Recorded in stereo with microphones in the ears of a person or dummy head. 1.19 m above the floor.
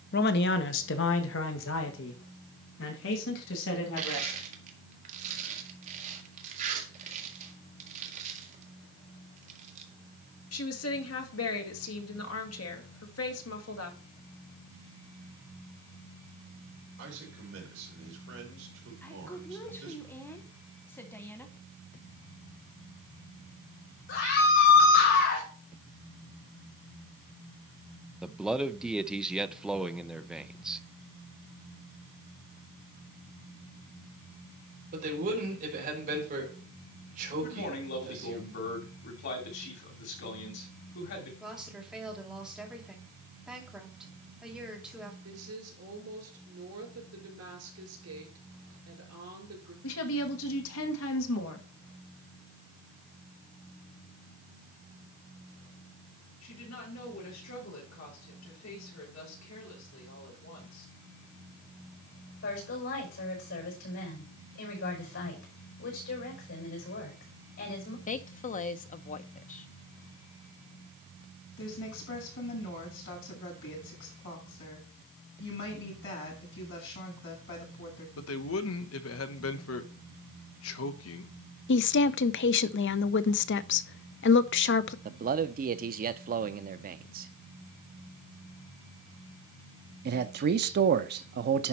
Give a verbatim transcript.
Romanianus divined her anxiety and hastened to set it at rest. She was sitting half buried, it seemed, in the armchair, her face muffled up. Isaac Comenius and his friends took arms. Good news for you, Anne, said Diana. The blood of deities yet flowing in their veins. But they wouldn't if it hadn't been for choking. Good morning, lovely gold bird, replied the chief of the scullions, who had been... Rossiter failed and lost everything. Bankrupt. A year or two after. This is almost north of the Damascus Gate, and on the... We shall be able to do ten times more. She did not know what a struggle it cost him to face her thus carelessly all at once. First, the lights are of service to men, in regard to sight, which directs him in his works, and his baked fillets of whitefish. There's an express from the north stops at Rugby at six o'clock, sir. You might meet that if you left Shorncliffe by the four thirty. But they wouldn't if it hadn't been for choking. He stamped impatiently on the wooden steps and looked sharply. The blood of deities yet flowing in their veins. It had three stores, a hotel.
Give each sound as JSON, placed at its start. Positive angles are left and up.
{"t": 0.1, "sound": "a man speaking", "side_deg": 45, "distance_m": 0.8}
{"t": 4.0, "sound": "crushing", "side_deg": -40, "distance_m": 1.9}
{"t": 10.5, "sound": "a woman speaking", "side_deg": 75, "distance_m": 1.7}
{"t": 17.0, "sound": "a man speaking", "side_deg": -75, "distance_m": 3.0}
{"t": 19.0, "sound": "a woman speaking", "side_deg": 10, "distance_m": 1.1}
{"t": 24.1, "sound": "a scream", "side_deg": 80, "distance_m": 5.5}
{"t": 28.2, "sound": "a man speaking", "side_deg": 0, "distance_m": 0.5}
{"t": 34.9, "sound": "a man speaking", "side_deg": -45, "distance_m": 4.0}
{"t": 37.4, "sound": "a man speaking", "side_deg": 65, "distance_m": 2.5}
{"t": 41.4, "sound": "a woman speaking", "side_deg": -5, "distance_m": 2.5}
{"t": 45.2, "sound": "a woman speaking", "side_deg": -80, "distance_m": 4.0}
{"t": 49.8, "sound": "a woman speaking", "side_deg": 75, "distance_m": 1.8}
{"t": 56.4, "sound": "a woman speaking", "side_deg": 85, "distance_m": 5.0}
{"t": 62.4, "sound": "a woman speaking", "side_deg": 80, "distance_m": 5.5}
{"t": 68.1, "sound": "a woman speaking", "side_deg": 40, "distance_m": 0.6}
{"t": 71.6, "sound": "a woman speaking", "side_deg": 70, "distance_m": 6.0}
{"t": 78.2, "sound": "a man speaking", "side_deg": 70, "distance_m": 1.1}
{"t": 81.7, "sound": "a woman speaking", "side_deg": 55, "distance_m": 0.5}
{"t": 85.0, "sound": "a man speaking", "side_deg": -40, "distance_m": 0.6}
{"t": 90.0, "sound": "a man speaking", "side_deg": -50, "distance_m": 0.6}